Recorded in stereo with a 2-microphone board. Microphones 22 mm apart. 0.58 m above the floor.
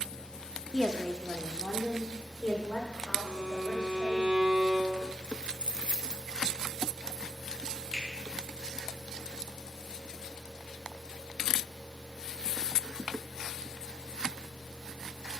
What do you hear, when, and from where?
0.7 s a woman speaking: 30° left (ahead or behind), 0.7 m; by 4.2 s 60° left (ahead or behind), 2.5 m
3.2 s a violin: 35° right (ahead or behind), 0.6 m
5.2 s a dropped coin: 45° right (ahead or behind), 1.2 m
7.9 s a finger snap: 15° right (ahead or behind), 2.5 m